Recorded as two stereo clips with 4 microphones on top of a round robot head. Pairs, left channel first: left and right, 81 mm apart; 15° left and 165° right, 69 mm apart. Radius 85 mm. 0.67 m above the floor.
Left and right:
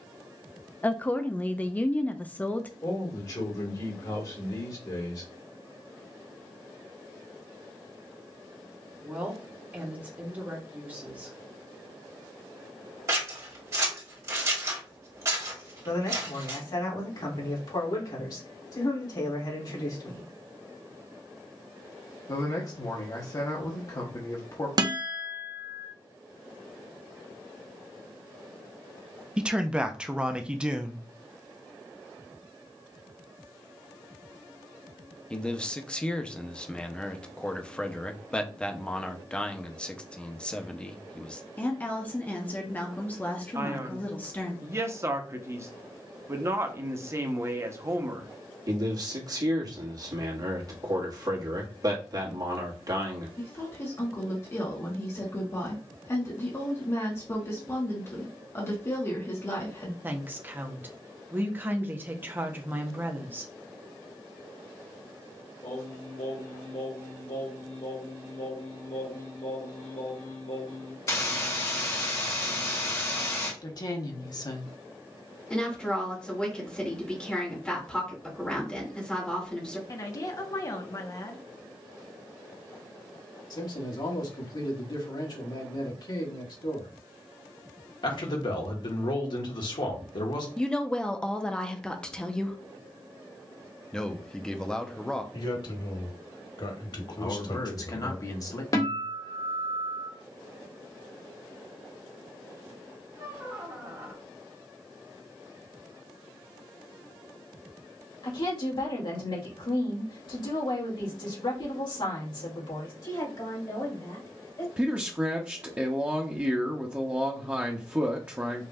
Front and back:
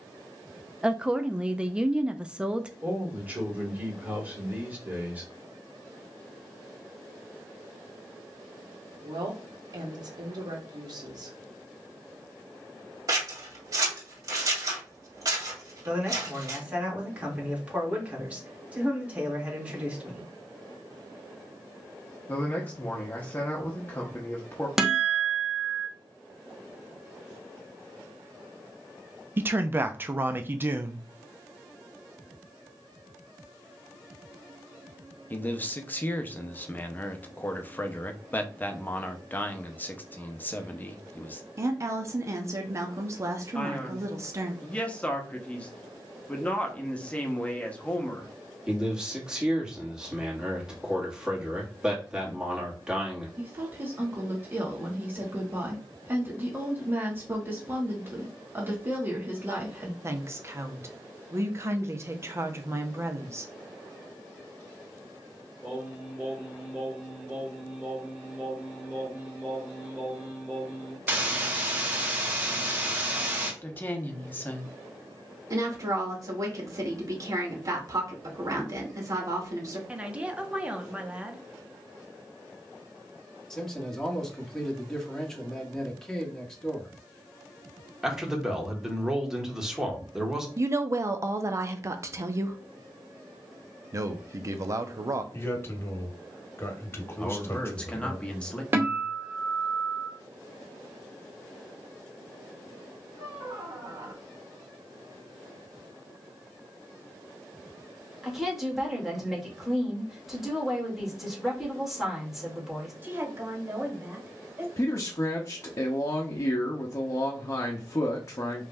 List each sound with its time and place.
0.8 s a woman speaking: 135° left, 0.6 m
2.8 s a man speaking: 130° left, 3 m
9.0 s a woman speaking: 160° right, 1.7 m
13.1 s scissors: 140° right, 2.5 m
15.8 s a man speaking: 125° left, 2.5 m
22.3 s a man speaking: 70° left, 1.1 m
24.8 s a guitar: 85° right, 1.4 m
29.4 s a man speaking: 155° right, 0.5 m
35.3 s a man speaking: 30° left, 0.8 m
41.6 s a woman speaking: 160° left, 0.8 m
43.5 s a man speaking: 50° right, 1.1 m
48.7 s a man speaking: 90° right, 1.8 m
53.4 s a woman speaking: 140° left, 1.5 m
60.0 s a woman speaking: 140° right, 1.0 m
65.6 s singing: 110° left, 2.5 m
71.1 s a hiss: 135° left, 1.6 m
73.6 s a woman speaking: 70° left, 1.3 m
75.5 s a woman speaking: 170° left, 2 m
79.9 s a woman speaking: 125° left, 1.2 m
83.5 s a man speaking: 95° left, 1.8 m
88.0 s a man speaking: 110° left, 1.6 m
90.6 s a woman speaking: 170° left, 0.8 m
93.9 s a man speaking: 170° left, 0.8 m
95.3 s a man speaking: 65° left, 1.5 m
97.2 s a man speaking: 85° left, 1.4 m
98.7 s a guitar: 135° left, 2 m
103.2 s a squeak: 140° right, 1.7 m
108.2 s a woman speaking: 110° left, 2.5 m
113.0 s a woman speaking: 135° left, 3 m
114.8 s a man speaking: 20° right, 0.8 m